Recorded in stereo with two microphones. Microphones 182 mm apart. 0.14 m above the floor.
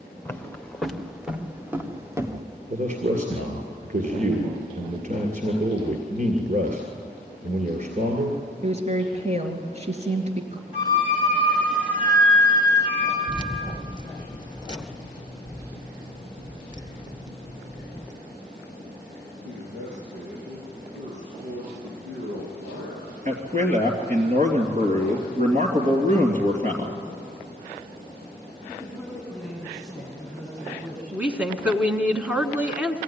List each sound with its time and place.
0.2 s footsteps: 15° left (ahead or behind), 1.6 m; by 2.4 s 15° right (ahead or behind), 2.5 m
2.7 s a man speaking: 50° right (ahead or behind), 2.5 m
8.6 s a woman speaking: 40° right (ahead or behind), 2.5 m
10.7 s a flute: 5° right (ahead or behind), 8 m
13.3 s keys jangling: 25° left (ahead or behind), 1.5 m
19.4 s a man speaking: 80° right, 8 m
23.2 s a man speaking: 45° right (ahead or behind), 2.5 m
28.7 s a woman speaking: centre (ahead or behind), 7.5 m
31.1 s a woman speaking: 10° right (ahead or behind), 1.3 m